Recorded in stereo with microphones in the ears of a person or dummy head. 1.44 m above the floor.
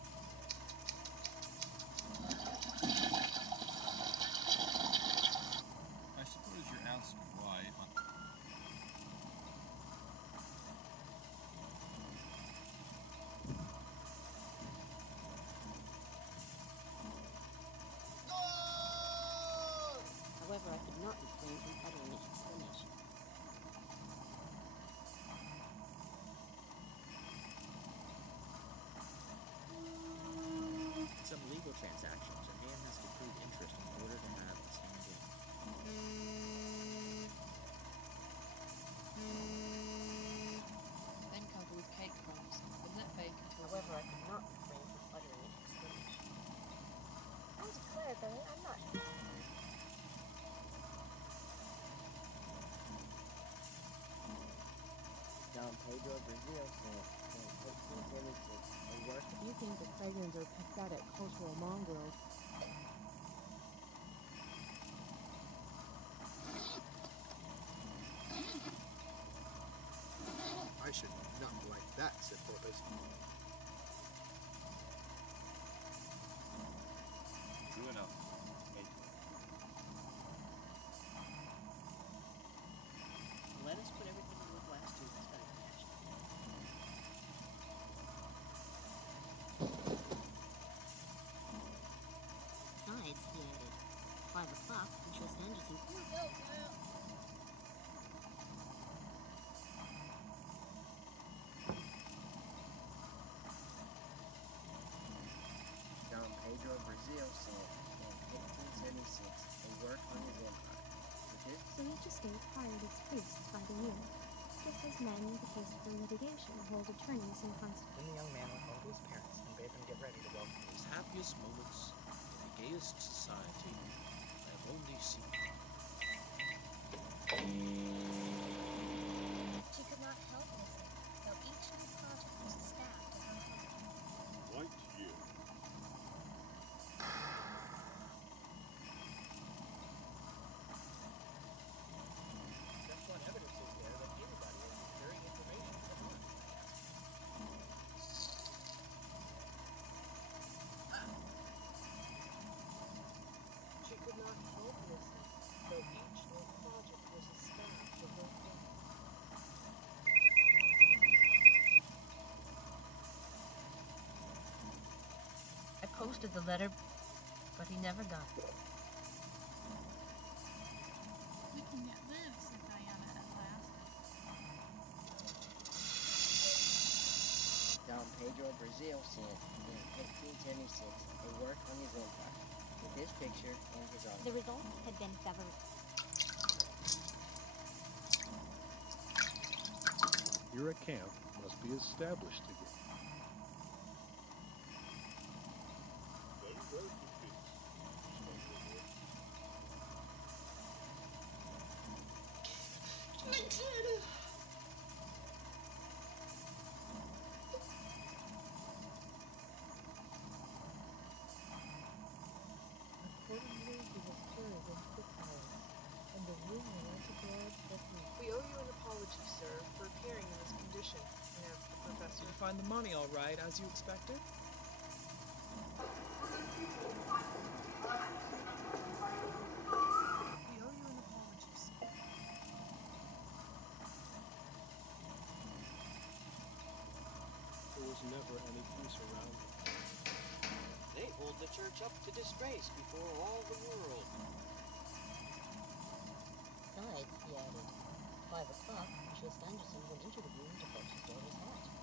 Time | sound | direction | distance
0.5 | scissors | 70° right (ahead or behind) | ?
2.2 | a toilet flushing | 30° right (ahead or behind) | ?
6.2 | a man speaking | 50° right (ahead or behind) | ?
8.0 | a piano | 65° right (ahead or behind) | ?
13.4 | breathing | 45° left (ahead or behind) | ?
18.2 | a shout | 25° right (ahead or behind) | ?
20.4 | a woman speaking | 35° left (ahead or behind) | ?
29.7 | a clunk | 40° right (ahead or behind) | ?
31.2 | a man speaking | 40° right (ahead or behind) | ?
35.8 | a phone buzzing | 60° left (ahead or behind) | ?
41.3 | a woman speaking | 55° left (ahead or behind) | ?
43.6 | a woman speaking | 15° left (ahead or behind) | ?
47.6 | a woman speaking | 15° right (ahead or behind) | ?
48.9 | a guitar | 15° right (ahead or behind) | ?
55.5 | a man speaking | 30° left (ahead or behind) | ?
59.3 | a woman speaking | 25° right (ahead or behind) | ?
62.6 | a cowbell | 70° right (ahead or behind) | ?
66.2 | a zipper | 10° left (ahead or behind) | ?
70.8 | a man speaking | 75° right (ahead or behind) | ?
77.7 | a man speaking | 75° right (ahead or behind) | ?
83.6 | a man speaking | 45° left (ahead or behind) | ?
89.5 | crumpling | 20° right (ahead or behind) | ?
92.8 | a woman speaking | 40° left (ahead or behind) | ?
95.9 | a child speaking | 20° right (ahead or behind) | ?
101.7 | knocking | 65° right (ahead or behind) | ?
106.1 | a man speaking | 85° right | ?
111.7 | a woman speaking | 85° left | ?
118.0 | a man speaking | 15° right (ahead or behind) | ?
120.6 | a man speaking | 65° left (ahead or behind) | ?
125.3 | a microwave | 10° right (ahead or behind) | ?
129.7 | a woman speaking | 75° right (ahead or behind) | ?
134.4 | a man speaking | 40° right (ahead or behind) | ?
137.0 | a clap | 15° right (ahead or behind) | ?
142.9 | a man speaking | 85° right | ?
148.0 | a dropped coin | 25° left (ahead or behind) | ?
150.9 | a shout | 80° right | ?
153.8 | a woman speaking | 45° right (ahead or behind) | ?
160.1 | an alarm | 35° right (ahead or behind) | ?
165.8 | a woman speaking | 10° left (ahead or behind) | ?
168.4 | a whoosh | 50° right (ahead or behind) | ?
171.5 | a woman speaking | 80° right | ?
175.1 | a hiss | 75° right (ahead or behind) | ?
177.9 | a man speaking | 35° left (ahead or behind) | ?
184.2 | a woman speaking | 30° left (ahead or behind) | ?
186.0 | dripping | 20° left (ahead or behind) | ?
190.5 | a man speaking | 5° right (ahead or behind) | ?
196.4 | a man speaking | 45° right (ahead or behind) | ?
202.4 | a sneeze | 40° right (ahead or behind) | ?
207.5 | a cowbell | 65° right (ahead or behind) | ?
213.0 | a woman speaking | 55° right (ahead or behind) | ?
218.2 | a woman speaking | 5° right (ahead or behind) | ?
222.2 | a woman speaking | 50° left (ahead or behind) | ?
225.8 | a bird | 20° left (ahead or behind) | ?
230.5 | a woman speaking | 60° right (ahead or behind) | ?
231.8 | a piano | 40° right (ahead or behind) | ?
237.8 | a man speaking | 35° left (ahead or behind) | ?
239.6 | hammering | 60° left (ahead or behind) | ?
240.9 | a man speaking | 50° right (ahead or behind) | ?
246.7 | a woman speaking | 35° right (ahead or behind) | ?